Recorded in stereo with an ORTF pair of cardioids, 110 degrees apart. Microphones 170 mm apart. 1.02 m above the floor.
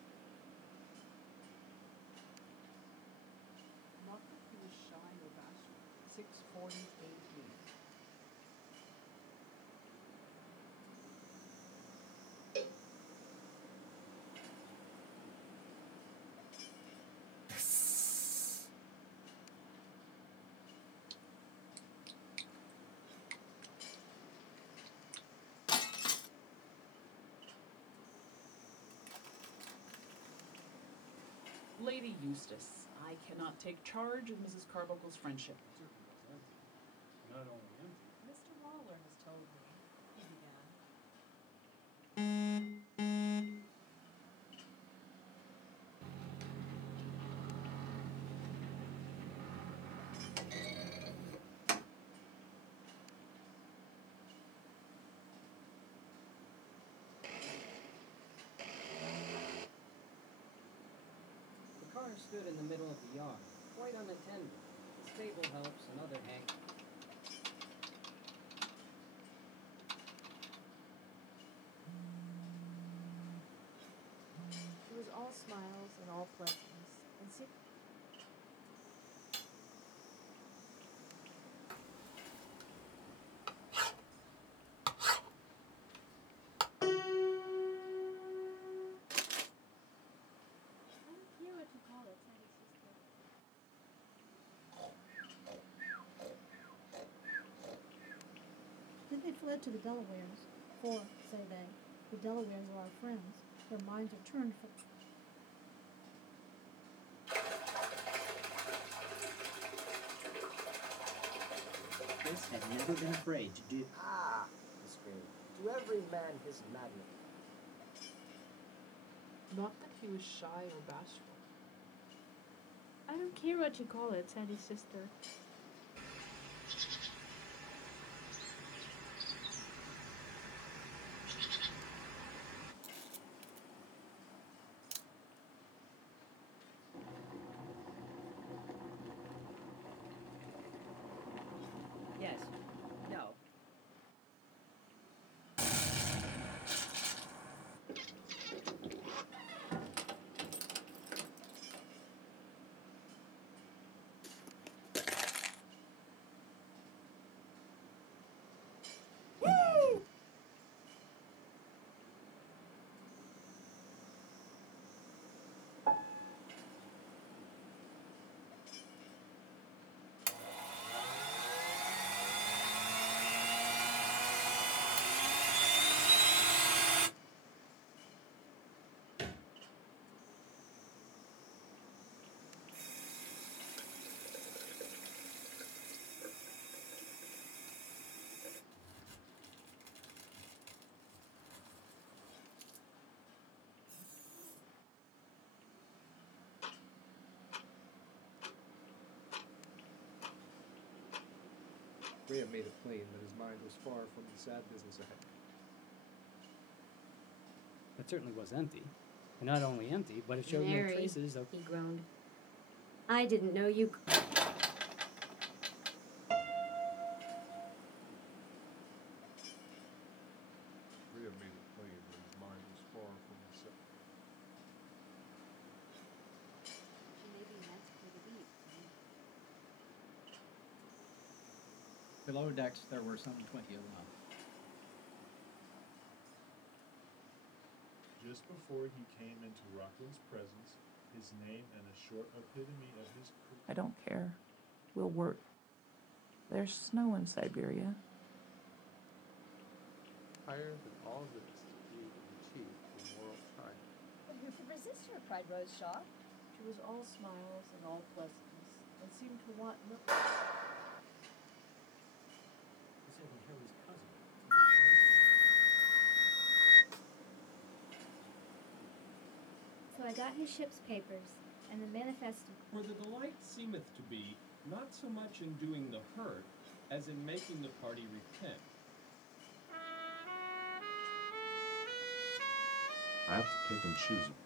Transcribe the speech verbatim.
Not that he was shy or bashful. six forty-eight minutes. Lady Eustace, I cannot take charge of Missus Carbuncle's friendship. Not only empty. Mister Waller has told me, he began. The car stood in the middle of the yard, quite unattended. Stable helps and other hank. It was all smiles and all pleasantness, and see. Then they fled to the Delawares, for, say they, the Delawares are our friends. Their minds are turned for... Chris had never been afraid to do... Ah, he screamed. To every man his madness. Not that he was shy or bashful. I don't care what you call it, said his sister. Yes. No. Woo! Graham made it plain that his mind was far from the sad business ahead. It certainly was empty. And not only empty, but it showed Mary, no traces of... he groaned. I didn't know you... Graham made it plain that his mind was far from the sad... She may be meant for the beat. Below decks, there were some twenty of them. Just before he came into Rockland's presence, his name and a short epitome of his... I don't care. We'll work. There's snow in Siberia. Higher than all this, you achieved the moral triumph. But who could resist her, cried Roseshaw. She was all smiles and all pleasantness, and seemed to want no... Harry's cousin. So I got his ship's papers and the manifesto. For the delight seemeth to be not so much in doing the hurt as in making the party repent. I have to pick and choose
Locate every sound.
4.0 s a woman speaking: 70° right, 1.8 m
6.1 s a woman speaking: 10° right, 1.1 m
12.6 s a cowbell: 65° right, 0.7 m
17.5 s a hiss: 60° right, 1.4 m
21.1 s a splash: 60° right, 0.9 m
25.7 s breaking glass: 30° left, 0.6 m
28.9 s crushing: 50° right, 1.5 m
31.8 s a woman speaking: 65° right, 1.5 m
35.6 s a man speaking: 70° right, 2 m
38.2 s a woman speaking: 30° right, 1.6 m
42.2 s an alarm: 50° left, 0.6 m
46.0 s a microwave: 70° right, 0.6 m
50.4 s a clunk: 70° right, 1.1 m
57.2 s a blender: 55° right, 0.5 m
61.8 s a man speaking: 40° right, 1.4 m
65.4 s typing on a keyboard: 40° right, 1.4 m
71.8 s a phone buzzing: 30° right, 2 m
74.8 s a woman speaking: 15° right, 0.9 m
76.5 s hammering: 35° right, 1.3 m
81.7 s writing: 30° right, 1.2 m
86.8 s a piano: 20° left, 0.5 m
89.1 s crumpling: 55° right, 1.2 m
91.1 s a woman speaking: 30° right, 2.0 m
94.7 s snoring: 65° right, 2.0 m
99.1 s a woman speaking: 60° right, 1.1 m
104.8 s a squeak: 65° right, 1.4 m
107.3 s a splash: 70° right, 1.9 m
112.2 s a man speaking: 25° right, 2 m
113.9 s a man speaking: 20° right, 1.1 m
119.5 s a woman speaking: 25° right, 1.2 m
123.1 s a woman speaking: 40° left, 0.6 m
126.0 s a bird: 65° right, 1.6 m
132.8 s a camera shutter: 40° right, 0.6 m
136.9 s boiling: 15° right, 1.2 m
142.2 s a man speaking: 50° right, 1.0 m
145.6 s a gunshot: 15° right, 1.2 m
147.9 s breathing: 45° right, 1.0 m
149.3 s a squeak: 50° right, 0.9 m
154.2 s a pop: straight ahead, 0.6 m
159.4 s a shout: 50° right, 0.9 m
165.9 s a piano: 65° right, 1.6 m
170.3 s a blender: 55° right, 2 m
176.1 s a chime: 50° right, 0.7 m
179.2 s a thud: 35° right, 1.1 m
182.7 s a running tap: 70° right, 1.2 m
188.7 s a crack: 35° right, 2 m
192.4 s crumpling: 60° right, 1.4 m
193.9 s a zipper: 30° right, 1.7 m
196.6 s ticking: 40° left, 0.7 m
202.3 s a man speaking: 60° right, 0.7 m
208.0 s a man speaking: 45° left, 0.5 m
210.5 s a woman speaking: 70° right, 1.2 m
214.1 s a rattle: 5° right, 0.6 m
216.3 s a piano: 40° right, 0.5 m
221.1 s a man speaking: 5° right, 1.0 m
227.2 s a woman speaking: 30° right, 1.8 m
232.3 s a man speaking: 65° left, 0.9 m
238.2 s a man speaking: 55° right, 2 m
243.7 s a woman speaking: 10° right, 0.5 m
250.5 s a man speaking: 20° left, 0.5 m
254.3 s a woman speaking: 30° left, 0.8 m
256.5 s a woman speaking: 50° right, 1.1 m
260.1 s a clap: 40° right, 1.7 m
263.1 s a man speaking: 50° right, 2 m
264.5 s a flute: 25° left, 0.8 m
266.9 s a snare drum: 15° right, 0.6 m
269.9 s a woman speaking: 55° right, 1.1 m
272.7 s a man speaking: 30° right, 2.5 m
279.7 s a trumpet: 65° right, 2.0 m
283.3 s a man speaking: 20° right, 1.6 m